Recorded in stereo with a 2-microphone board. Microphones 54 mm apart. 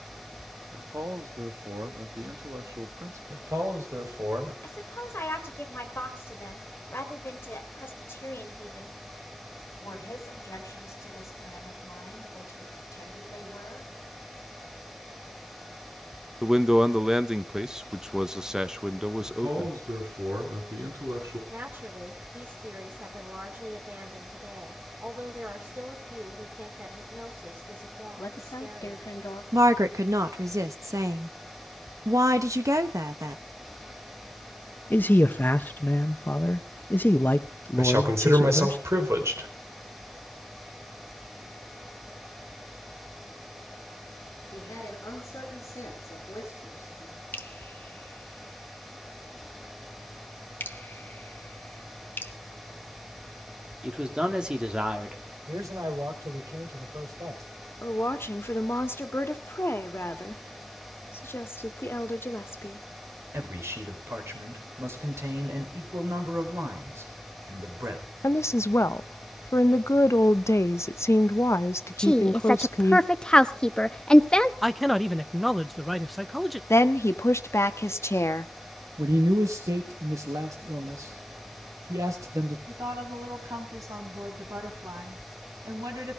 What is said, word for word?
Suppose, therefore, that the intellectual principle. Suppose, therefore. I suppose I ought to give my thoughts to them, rather than to Presbyterian people. Were his objections to this plan of mine what you pretended they were? The window on the landing place, which was a sash window, was open. Suppose, therefore, that the intellectual. Naturally, these theories have been largely abandoned today, although there are still a few who think that hypnosis is a form of hysteria. Margaret could not resist saying, "Why did you go there, then?" Is he a fast man, Father? Is he like Lord? I shall consider myself privileged. He had an uncertain sense of boisterousness. It was done as he desired. Piers and I walked till we came to the first steps. Or watching for the monster bird of prey, rather, suggested the elder Gillespie. Every sheet of parchment must contain an equal number of lines, and the breadth. And this is well, for in the good old days it seemed wise to keep in close. She is such a con- perfect housekeeper, and fancy. I cannot even acknowledge the right of psychology. Then he pushed back his chair. When he knew his state in his last illness, he asked them to. He thought of the little compass on board the Butterfly, and wondered if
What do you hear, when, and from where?
0.7 s a man speaking: 60° right (ahead or behind), 1.8 m
3.3 s a man speaking: 55° right (ahead or behind), 4.5 m
4.6 s a woman speaking: 40° left (ahead or behind), 4 m
9.8 s a woman speaking: 55° left (ahead or behind), 7 m
16.4 s a man speaking: 10° right (ahead or behind), 0.9 m
19.2 s a man speaking: 65° right (ahead or behind), 10 m
21.5 s a woman speaking: 35° right (ahead or behind), 3 m
28.2 s a woman speaking: 70° left (ahead or behind), 1.8 m
29.5 s a woman speaking: 70° right (ahead or behind), 1.0 m
34.9 s a man speaking: 35° left (ahead or behind), 1.0 m
37.8 s a man speaking: 55° right (ahead or behind), 4 m
44.5 s a woman speaking: 50° left (ahead or behind), 9.5 m
47.3 s dripping: 35° left (ahead or behind), 1.6 m
53.8 s a man speaking: 15° right (ahead or behind), 2.5 m
55.5 s a man speaking: 75° right (ahead or behind), 3.5 m
57.8 s a woman speaking: 45° left (ahead or behind), 1.7 m
63.3 s a man speaking: 50° right (ahead or behind), 4 m
68.2 s a woman speaking: 55° left (ahead or behind), 0.8 m
72.0 s a woman speaking: 15° left (ahead or behind), 0.9 m
74.6 s a man speaking: centre (ahead or behind), 0.7 m
76.7 s a woman speaking: 55° left (ahead or behind), 1.2 m
79.0 s a man speaking: 65° right (ahead or behind), 1.5 m
82.7 s a woman speaking: 85° right, 5.5 m